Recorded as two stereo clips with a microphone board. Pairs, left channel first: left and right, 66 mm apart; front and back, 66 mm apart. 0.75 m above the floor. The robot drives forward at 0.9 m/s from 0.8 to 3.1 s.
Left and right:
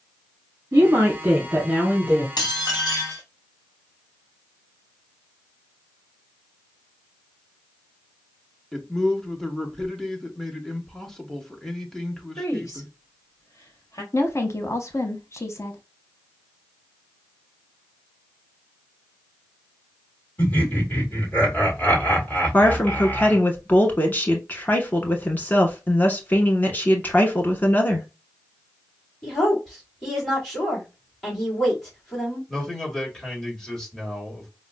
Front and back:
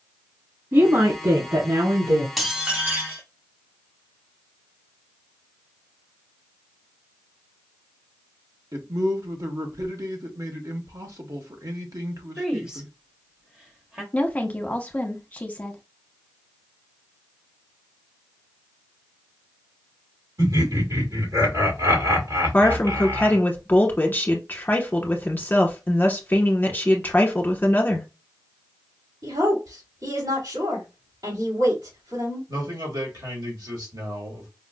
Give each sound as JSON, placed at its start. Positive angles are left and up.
{"t": 0.7, "sound": "a woman speaking", "azimuth_deg": -135, "distance_m": 0.9}
{"t": 2.4, "sound": "dishes clattering", "azimuth_deg": 90, "distance_m": 0.9}
{"t": 8.7, "sound": "a man speaking", "azimuth_deg": 170, "distance_m": 0.9}
{"t": 12.4, "sound": "a woman speaking", "azimuth_deg": 105, "distance_m": 1.2}
{"t": 14.1, "sound": "a woman speaking", "azimuth_deg": 60, "distance_m": 0.7}
{"t": 20.4, "sound": "laughter", "azimuth_deg": 155, "distance_m": 1.8}
{"t": 22.5, "sound": "a woman speaking", "azimuth_deg": 40, "distance_m": 0.8}
{"t": 29.2, "sound": "a woman speaking", "azimuth_deg": 175, "distance_m": 2.5}
{"t": 32.5, "sound": "a man speaking", "azimuth_deg": 175, "distance_m": 1.6}